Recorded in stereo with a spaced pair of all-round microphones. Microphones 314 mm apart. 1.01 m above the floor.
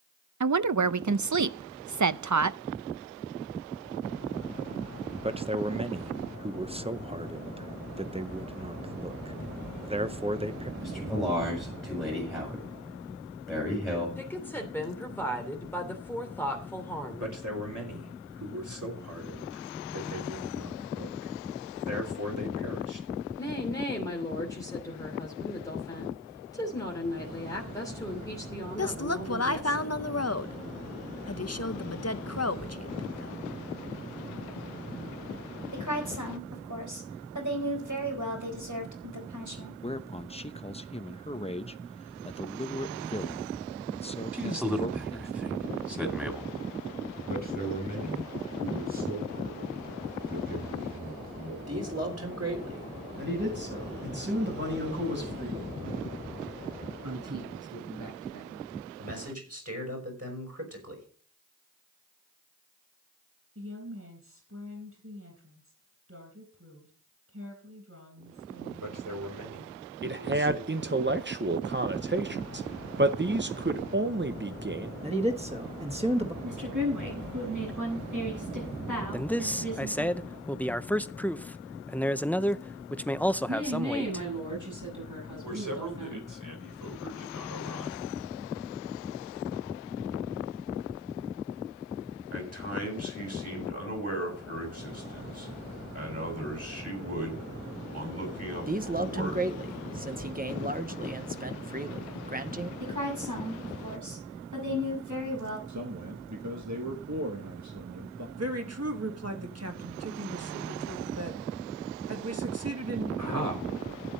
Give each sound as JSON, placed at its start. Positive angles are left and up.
{"t": 0.4, "sound": "a woman speaking", "side_deg": -65, "distance_m": 0.5}
{"t": 5.1, "sound": "a man speaking", "side_deg": -20, "distance_m": 0.7}
{"t": 10.8, "sound": "a man speaking", "side_deg": -10, "distance_m": 7.0}
{"t": 14.2, "sound": "a woman speaking", "side_deg": 5, "distance_m": 3.0}
{"t": 17.1, "sound": "a man speaking", "side_deg": -70, "distance_m": 3.5}
{"t": 23.4, "sound": "a woman speaking", "side_deg": 10, "distance_m": 2.5}
{"t": 28.8, "sound": "a woman speaking", "side_deg": 50, "distance_m": 0.7}
{"t": 35.7, "sound": "a woman speaking", "side_deg": -70, "distance_m": 4.5}
{"t": 39.8, "sound": "a man speaking", "side_deg": 20, "distance_m": 0.8}
{"t": 44.3, "sound": "a man speaking", "side_deg": -5, "distance_m": 1.9}
{"t": 47.2, "sound": "a man speaking", "side_deg": -40, "distance_m": 5.0}
{"t": 51.7, "sound": "a man speaking", "side_deg": -50, "distance_m": 3.5}
{"t": 53.2, "sound": "a man speaking", "side_deg": -35, "distance_m": 7.0}
{"t": 57.0, "sound": "a man speaking", "side_deg": -85, "distance_m": 9.0}
{"t": 59.0, "sound": "a man speaking", "side_deg": -50, "distance_m": 5.5}
{"t": 63.5, "sound": "a woman speaking", "side_deg": -45, "distance_m": 8.5}
{"t": 68.7, "sound": "a man speaking", "side_deg": -80, "distance_m": 3.0}
{"t": 70.0, "sound": "a man speaking", "side_deg": -35, "distance_m": 0.7}
{"t": 75.0, "sound": "a man speaking", "side_deg": -20, "distance_m": 1.5}
{"t": 76.4, "sound": "a woman speaking", "side_deg": -75, "distance_m": 9.0}
{"t": 79.1, "sound": "a man speaking", "side_deg": 5, "distance_m": 0.5}
{"t": 83.5, "sound": "a woman speaking", "side_deg": -70, "distance_m": 8.0}
{"t": 85.4, "sound": "a man speaking", "side_deg": -80, "distance_m": 4.0}
{"t": 92.3, "sound": "a man speaking", "side_deg": -50, "distance_m": 6.0}
{"t": 98.7, "sound": "a man speaking", "side_deg": -30, "distance_m": 0.9}
{"t": 102.8, "sound": "a woman speaking", "side_deg": -70, "distance_m": 8.5}
{"t": 105.7, "sound": "a man speaking", "side_deg": -60, "distance_m": 1.3}
{"t": 108.4, "sound": "a woman speaking", "side_deg": -50, "distance_m": 1.7}
{"t": 113.2, "sound": "a man speaking", "side_deg": -60, "distance_m": 5.5}